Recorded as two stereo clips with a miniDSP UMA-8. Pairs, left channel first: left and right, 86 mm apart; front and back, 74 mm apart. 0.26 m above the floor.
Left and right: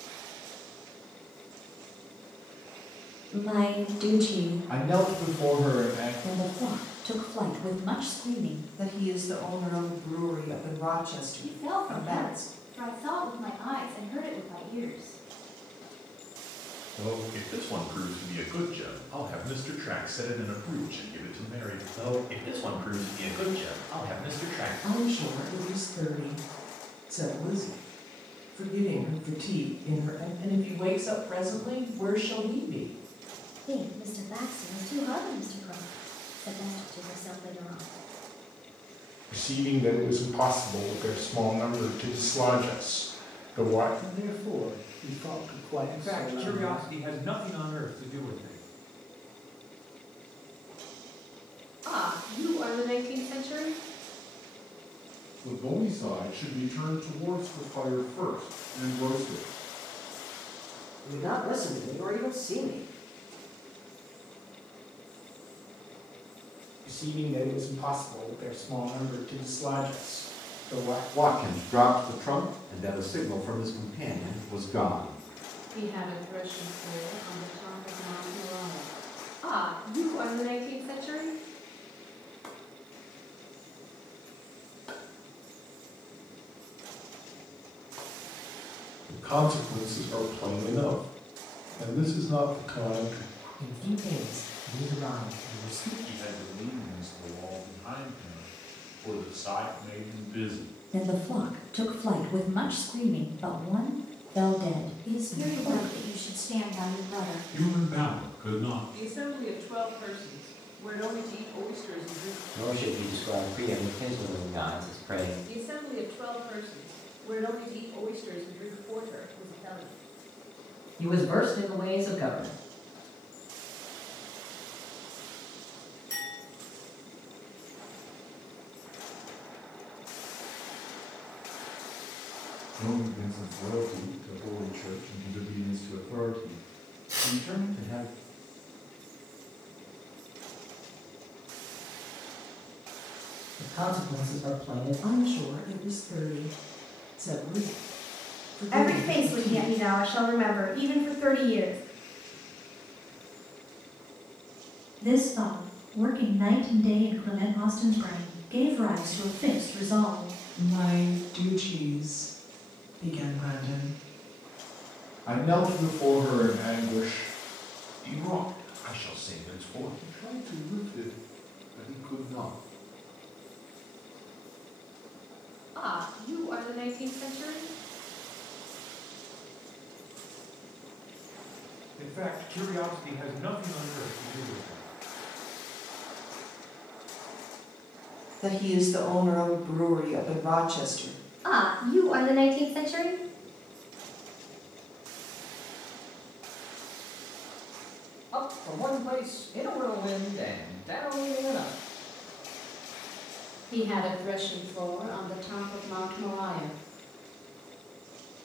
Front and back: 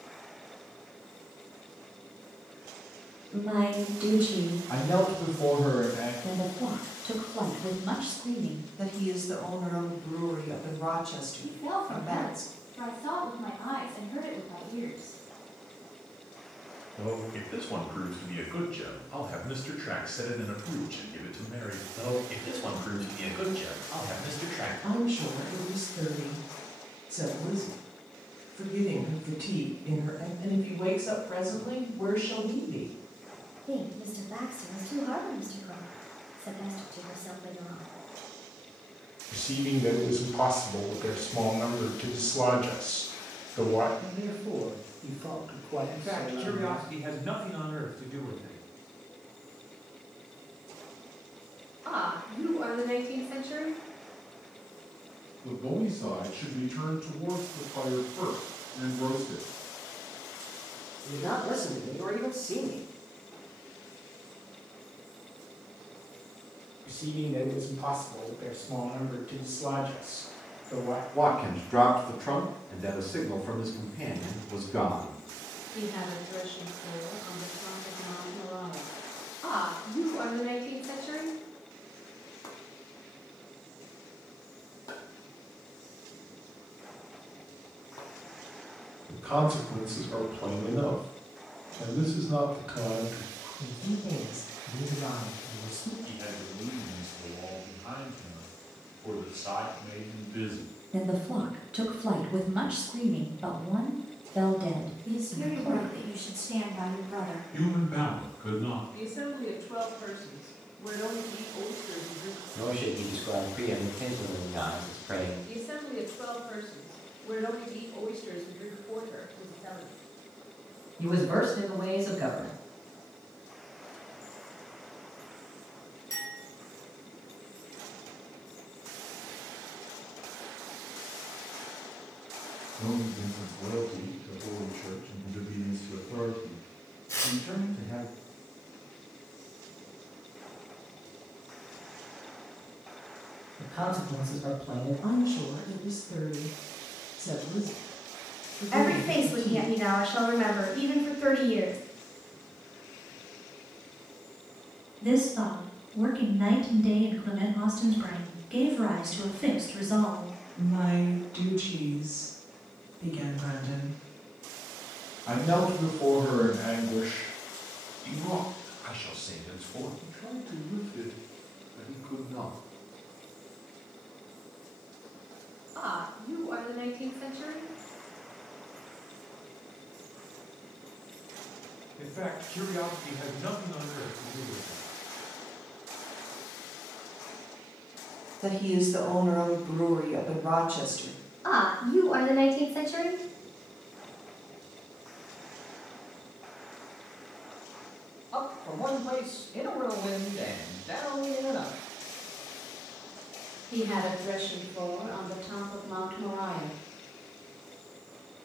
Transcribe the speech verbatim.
My duty. I knelt before her and... Then the thought took flight with much screaming. That he is the owner of a brewery up in Rochester. He fell from beds, for I saw it with my eyes and heard it with my ears. Oh, if this one proves to be a good gem, I'll have Mister Track set it in a brooch and give it to Mary. So, if this one proves to be a good gem, I'll have Mister Track. I'm sure it was thirty, said Lizzie, forgetting her fatigue in her. And if he wakes up presently, where shall he be? I think Mister Baxter is too hard on Mister Croft, said Beth to herself later on. Perceiving that it was impossible with their small number to dislodge us, the what? And therefore, he thought to quiet. In fact, so curiosity has nothing on earth to do with it. Ah, you are the nineteenth century? The bony side should be turned towards the fire first and roasted. You did not listen to me or even see me. Perceiving that it was impossible with their small number to dislodge us. The what? Watkins dropped the trunk, and that a signal from his companion was gone. He had a threshing floor on the top of Mount Morale. Ah, you are the nineteenth century? The consequences are plain enough, and this is not the time to... In a few days, we arrived and were speaking. He had the leavings the wall behind him, for the sight made him busy. Then the flock took flight with much screaming, but one fell dead. It is very well that you should stand by your brother. Human power could not. The assembly of twelve persons were it only to eat oysters and drink. Nor should he describe Priam with kinswoman guys as praying. The assembly of twelve persons were it only to eat oysters and drink porter was a felony. He was versed in the ways of government. Known Vincent's loyalty to Holy Church and his obedience to authority, he determined to have the consequences are plain. I'm sure it was thirty, said Lizzie. Every face looking at me now I shall remember, even for thirty years. This thought, working night and day in Clement Austin's brain, gave rise to a fixed resolve. My duties, began Brandon. I knelt before her in anguish. He rocked, I shall say henceforth. He tried to lift it, but he could not. Ah, you are the nineteenth century? In fact, curiosity has nothing on earth to do with it. That he is the owner of a brewery up in Rochester. Ah, you are the nineteenth century? Up from one place in a whirlwind and down in another. He had a threshing floor on the top of Mount Moriah.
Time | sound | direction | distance
3.3 | a woman speaking | 165° right | 1.1 m
4.7 | a man speaking | 10° left | 1.1 m
6.2 | a woman speaking | 155° right | 0.9 m
8.8 | a woman speaking | 75° left | 1.1 m
11.4 | a woman speaking | 5° left | 1.5 m
17.0 | a man speaking | 60° right | 1.2 m
22.0 | a man speaking | 110° right | 1.0 m
24.8 | a woman speaking | 140° left | 1.6 m
30.4 | a woman speaking | 20° right | 1.7 m
33.7 | a woman speaking | 150° left | 1.0 m
39.3 | a man speaking | 50° left | 1.0 m
44.0 | a man speaking | 165° right | 1.0 m
45.9 | a man speaking | 95° left | 1.6 m
51.9 | a woman speaking | 175° right | 1.1 m
55.4 | a man speaking | 110° left | 2 m
61.0 | a man speaking | 55° left | 1.5 m
66.8 | a man speaking | 155° left | 1.6 m
71.1 | a man speaking | 90° left | 1.5 m
75.7 | a woman speaking | 60° right | 1.1 m
79.4 | a woman speaking | 45° left | 2 m
82.4 | chopping | 10° left | 0.9 m
89.1 | a man speaking | 170° right | 1.4 m
93.6 | a man speaking | 5° right | 1.7 m
96.0 | a man speaking | 165° right | 1.5 m
100.9 | a woman speaking | 125° left | 1.1 m
105.0 | a woman speaking | 175° left | 1.7 m
107.5 | a man speaking | 60° left | 1.7 m
108.9 | a woman speaking | 10° left | 1.6 m
112.5 | a man speaking | 115° right | 1.2 m
115.5 | a woman speaking | 60° right | 1.0 m
121.0 | a man speaking | 145° left | 1.9 m
126.1 | a clink | 40° left | 1.6 m
132.8 | a man speaking | 30° left | 1.4 m
137.1 | tearing paper | 40° right | 0.9 m
143.6 | a man speaking | 110° right | 1.5 m
145.0 | a woman speaking | 10° right | 1.8 m
148.7 | a woman speaking | 90° left | 0.9 m
155.0 | a woman speaking | 105° right | 1.7 m
160.6 | a woman speaking | straight behind | 1.5 m
165.3 | a man speaking | 85° left | 1.1 m
168.0 | a man speaking | 65° left | 0.9 m
170.0 | a man speaking | 145° left | 1.1 m
175.8 | a woman speaking | 160° left | 1.0 m
182.0 | a man speaking | 60° right | 1.0 m
188.4 | a woman speaking | 165° right | 1.0 m
191.4 | a woman speaking | 15° left | 1.2 m
198.3 | a man speaking | 70° left | 1.1 m
203.7 | a woman speaking | straight behind | 1.3 m